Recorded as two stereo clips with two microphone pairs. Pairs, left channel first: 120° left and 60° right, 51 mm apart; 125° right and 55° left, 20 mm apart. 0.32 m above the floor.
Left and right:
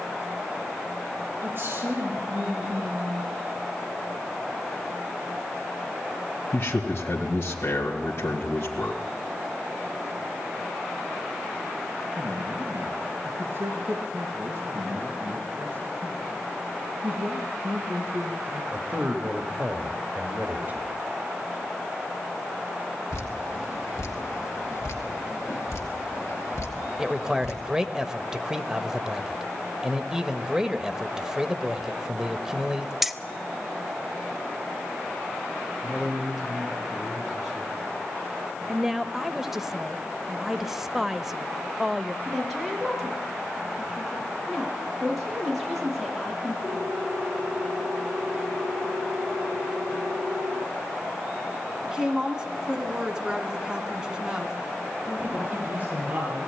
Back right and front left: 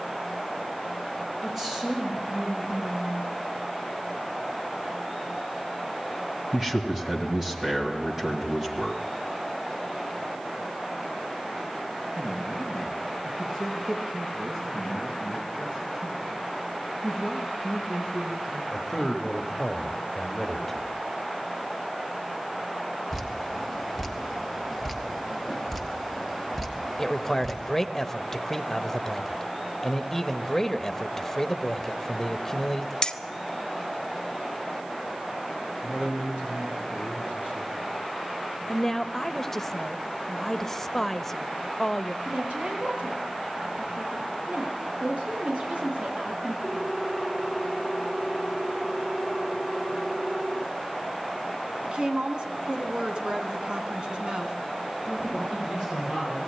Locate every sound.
1.4 s a woman speaking: 10° right, 9.5 m
6.5 s a man speaking: 120° left, 2 m
12.2 s a man speaking: 10° right, 5 m
18.7 s a man speaking: 60° right, 1.8 m
23.1 s dripping: 135° left, 2 m
27.0 s a man speaking: 110° right, 1.0 m
33.0 s keys jangling: 140° right, 0.8 m
35.8 s a man speaking: 35° left, 8 m
38.7 s a woman speaking: 125° right, 0.9 m
42.2 s a woman speaking: 35° left, 9 m
46.6 s a ringtone: 10° right, 3.5 m
51.8 s a woman speaking: 20° left, 3 m
55.1 s a man speaking: 5° left, 10 m